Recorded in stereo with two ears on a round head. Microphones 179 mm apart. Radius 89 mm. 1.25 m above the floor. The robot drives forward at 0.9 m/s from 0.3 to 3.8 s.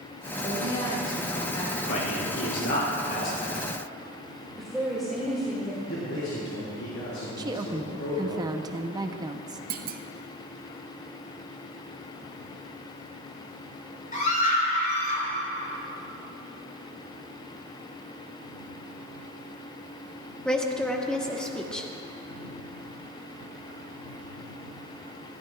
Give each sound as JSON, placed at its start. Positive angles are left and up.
{"t": 0.4, "sound": "a woman speaking", "side_deg": 30, "distance_m": 3.0}
{"t": 1.9, "sound": "a man speaking", "side_deg": 70, "distance_m": 3.0}
{"t": 4.6, "sound": "a woman speaking", "side_deg": 0, "distance_m": 2.5}
{"t": 5.9, "sound": "a man speaking", "side_deg": 75, "distance_m": 3.0}
{"t": 7.4, "sound": "a woman speaking", "side_deg": -20, "distance_m": 0.7}
{"t": 9.7, "sound": "a clunk", "side_deg": -45, "distance_m": 0.7}
{"t": 14.1, "sound": "a scream", "side_deg": 40, "distance_m": 4.0}
{"t": 20.4, "sound": "a woman speaking", "side_deg": 5, "distance_m": 1.1}